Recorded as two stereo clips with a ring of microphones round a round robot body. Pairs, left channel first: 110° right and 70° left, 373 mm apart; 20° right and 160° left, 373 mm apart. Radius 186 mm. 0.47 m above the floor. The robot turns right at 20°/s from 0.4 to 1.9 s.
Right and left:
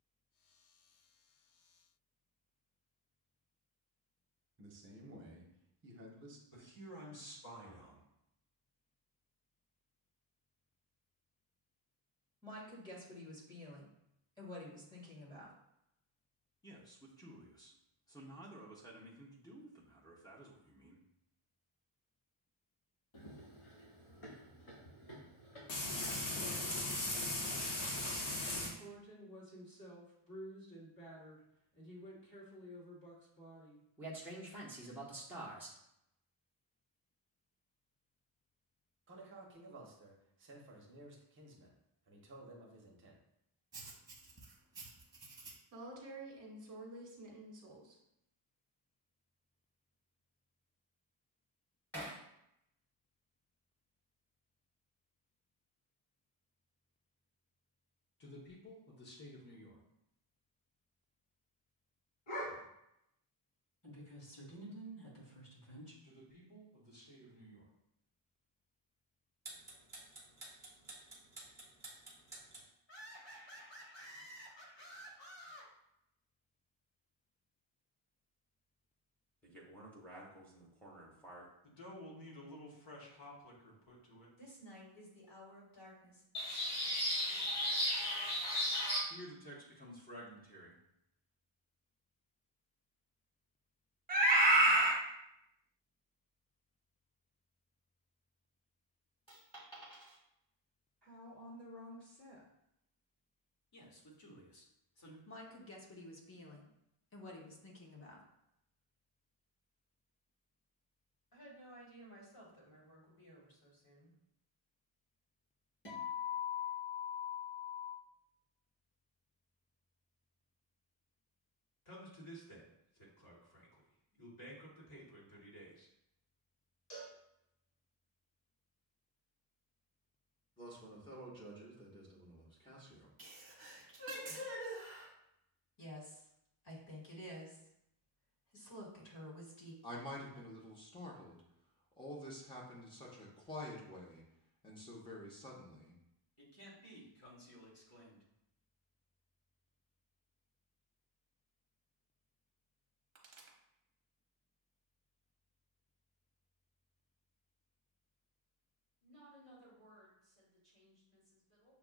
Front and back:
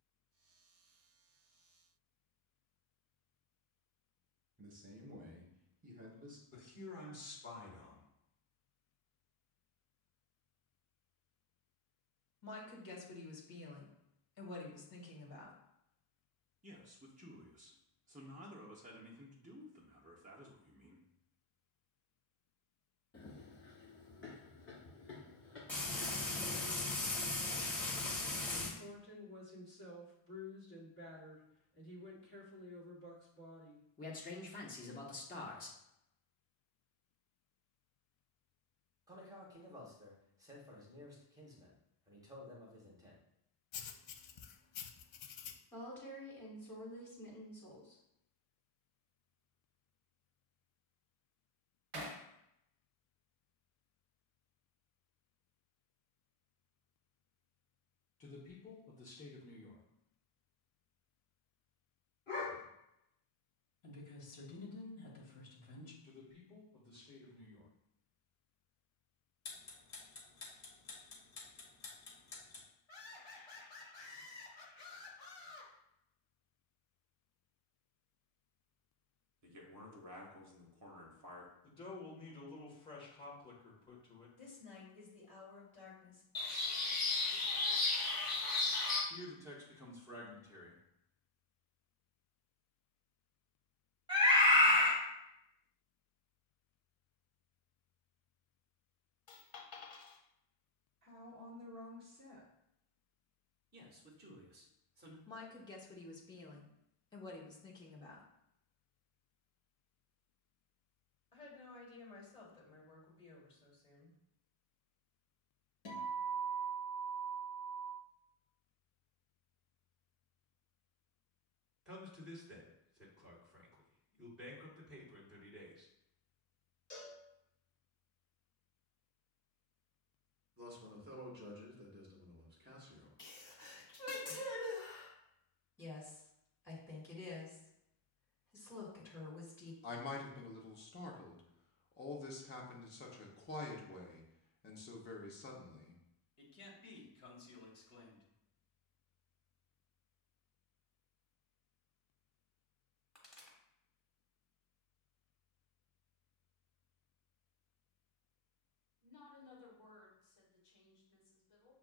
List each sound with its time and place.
4.6 s a man speaking: 105° left, 0.8 m
6.5 s a man speaking: 85° right, 2 m
12.4 s a woman speaking: 35° right, 1.5 m
16.6 s a man speaking: 175° right, 0.7 m
23.1 s running footsteps: 85° right, 1.0 m; by 26.7 s 80° right, 4 m
25.7 s frying: 110° right, 1.4 m
28.8 s a woman speaking: 70° right, 1.7 m
34.0 s a man speaking: 10° right, 0.9 m
39.1 s a man speaking: 85° left, 0.9 m
43.7 s writing: 15° right, 0.6 m
45.7 s a woman speaking: 60° left, 1.4 m
51.9 s hammering: 165° left, 1.3 m
58.2 s a man speaking: 75° right, 0.8 m
62.3 s a dog barking: 85° right, 2.0 m
63.8 s a woman speaking: 60° right, 2.5 m
66.0 s a man speaking: 95° right, 1.7 m
69.5 s ticking: 10° right, 1.3 m
72.9 s laughter: 65° right, 2.5 m
79.4 s a man speaking: 165° left, 1.0 m
81.6 s a man speaking: 95° right, 1.2 m
84.4 s a woman speaking: 90° right, 2.5 m
86.3 s a bird: 90° right, 2 m
89.1 s a man speaking: 130° right, 1.0 m
94.1 s a scream: 95° left, 1.0 m
99.3 s a dropped coin: 35° right, 1.4 m
101.0 s a woman speaking: 165° left, 1.1 m
103.7 s a man speaking: 145° right, 1.0 m
105.3 s a woman speaking: 95° right, 0.8 m
111.3 s a woman speaking: 95° right, 2 m
115.8 s a guitar: 55° right, 1.7 m
121.8 s a man speaking: 115° right, 2.0 m
126.9 s a cowbell: 90° right, 1.9 m
130.6 s a man speaking: 175° right, 1.0 m
133.2 s a sneeze: 45° left, 1.5 m
135.8 s a woman speaking: 105° right, 2 m
139.8 s a man speaking: 50° right, 0.8 m
146.4 s a man speaking: 60° right, 2 m
153.2 s a pop: 70° left, 1.0 m
159.0 s a woman speaking: 60° right, 2 m